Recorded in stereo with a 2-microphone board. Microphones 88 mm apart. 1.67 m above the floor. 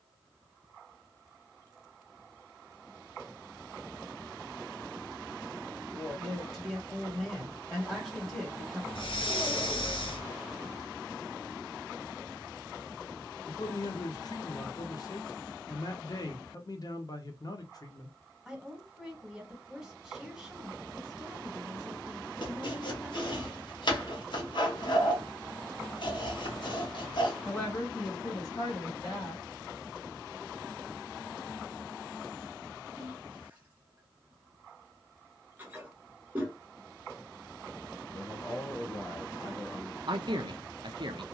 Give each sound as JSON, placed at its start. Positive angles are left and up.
{"t": 5.9, "sound": "a woman speaking", "side_deg": 10, "distance_m": 1.4}
{"t": 8.9, "sound": "breathing", "side_deg": 70, "distance_m": 0.8}
{"t": 13.5, "sound": "a man speaking", "side_deg": 45, "distance_m": 0.8}
{"t": 18.4, "sound": "a woman speaking", "side_deg": -5, "distance_m": 1.2}
{"t": 22.4, "sound": "chopping", "side_deg": 60, "distance_m": 0.9}
{"t": 27.4, "sound": "a woman speaking", "side_deg": 45, "distance_m": 1.2}
{"t": 33.0, "sound": "a toilet flushing", "side_deg": -20, "distance_m": 1.1}
{"t": 38.1, "sound": "a man speaking", "side_deg": 40, "distance_m": 0.6}
{"t": 40.1, "sound": "a man speaking", "side_deg": -60, "distance_m": 0.5}